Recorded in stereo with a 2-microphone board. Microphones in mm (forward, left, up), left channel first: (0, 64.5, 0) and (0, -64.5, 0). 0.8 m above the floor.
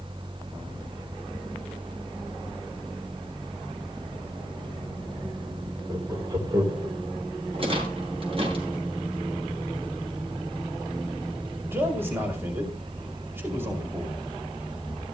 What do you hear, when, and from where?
5.9 s laughter: 30° right (ahead or behind), 3 m
7.5 s a rattle: 45° right (ahead or behind), 3.5 m
11.7 s a man speaking: 15° right (ahead or behind), 5 m